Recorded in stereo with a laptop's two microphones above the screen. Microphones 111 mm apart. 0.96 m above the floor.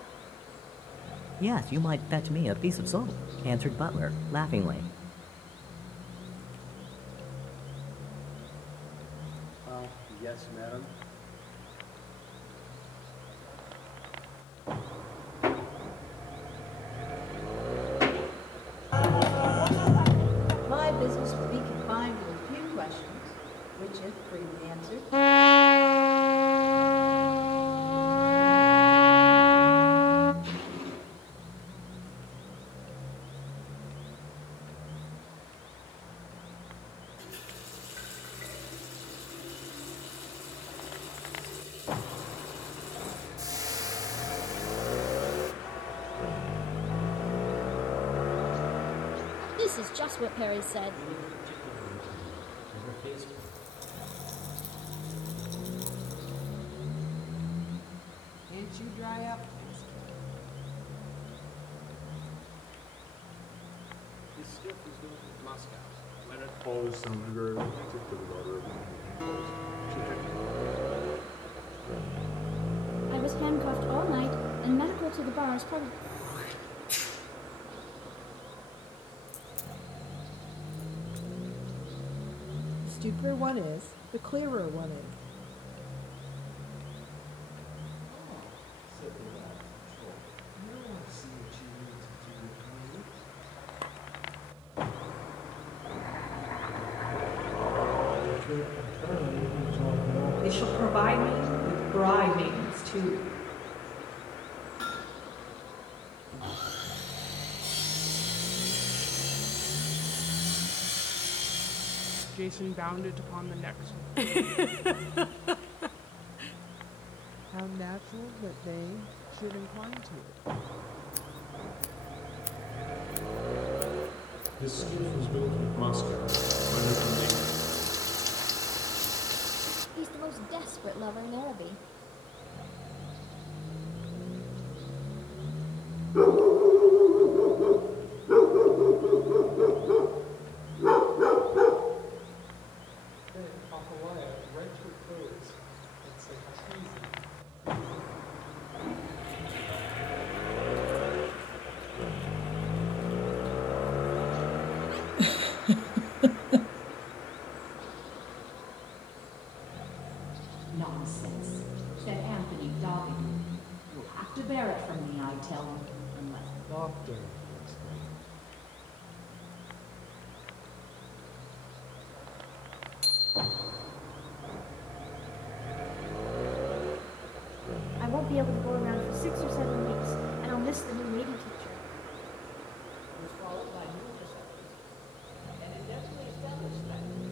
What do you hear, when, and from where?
1.4 s a man speaking: 20° right (ahead or behind), 0.6 m
9.7 s a man speaking: 30° left (ahead or behind), 2 m
15.4 s hammering: 25° right (ahead or behind), 2 m
18.9 s singing: 40° left (ahead or behind), 0.9 m
20.7 s a woman speaking: 25° right (ahead or behind), 5 m
25.1 s a trumpet: 55° left (ahead or behind), 0.7 m
30.4 s a zipper: 65° right (ahead or behind), 4.5 m
37.2 s a running tap: 30° right (ahead or behind), 8 m
43.4 s frying: 30° right (ahead or behind), 0.8 m
45.6 s a buzzer: 10° right (ahead or behind), 3 m
49.6 s a woman speaking: 55° right (ahead or behind), 0.7 m
51.0 s a man speaking: 30° right (ahead or behind), 7 m
53.4 s a pop: 80° right, 3.5 m
58.5 s a woman speaking: 40° left (ahead or behind), 2 m
64.4 s a man speaking: 10° left (ahead or behind), 2 m
66.7 s a man speaking: 5° left (ahead or behind), 2.5 m
69.2 s a guitar: 10° right (ahead or behind), 3.5 m
73.1 s a woman speaking: 50° right (ahead or behind), 1.5 m
76.0 s throat clearing: 15° left (ahead or behind), 3 m
79.3 s a crack: 5° left (ahead or behind), 2.5 m
82.8 s a woman speaking: 55° right (ahead or behind), 0.7 m
88.1 s a man speaking: 75° right (ahead or behind), 9.5 m
93.8 s a clink: 65° right (ahead or behind), 0.6 m
95.9 s boiling: 35° left (ahead or behind), 4.5 m
98.2 s a man speaking: 25° left (ahead or behind), 6.5 m
100.4 s a woman speaking: 15° right (ahead or behind), 3.5 m
104.8 s hammering: 35° left (ahead or behind), 4 m
106.3 s sawing: 80° right, 3 m
112.3 s a woman speaking: 10° right (ahead or behind), 0.5 m
114.2 s a giggle: 15° left (ahead or behind), 0.6 m
117.5 s a woman speaking: 35° right (ahead or behind), 0.6 m
121.1 s scissors: 25° right (ahead or behind), 0.6 m
124.6 s a man speaking: 45° left (ahead or behind), 4.5 m
126.3 s frying: 30° right (ahead or behind), 0.7 m
130.0 s a woman speaking: 40° right (ahead or behind), 1.0 m
136.2 s a dog barking: 5° right (ahead or behind), 4 m
143.3 s a woman speaking: 45° right (ahead or behind), 4.5 m
148.8 s a toilet flushing: 60° right (ahead or behind), 3 m
155.2 s a giggle: 55° right (ahead or behind), 0.5 m
160.7 s a woman speaking: 45° right (ahead or behind), 3 m
166.7 s a man speaking: 10° right (ahead or behind), 3 m
173.0 s a bicycle bell: 90° right, 3.5 m
178.0 s a woman speaking: 15° right (ahead or behind), 2.5 m
183.1 s a man speaking: 55° right (ahead or behind), 4 m